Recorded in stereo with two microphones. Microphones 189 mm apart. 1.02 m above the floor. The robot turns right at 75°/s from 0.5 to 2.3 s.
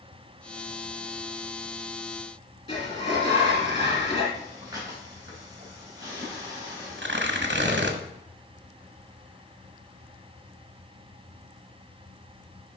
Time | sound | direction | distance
2.7 | a sliding door | 35° left (ahead or behind) | 3.5 m
4.3 | breathing | 20° right (ahead or behind) | 4 m
7.0 | tearing paper | 70° right (ahead or behind) | 1.3 m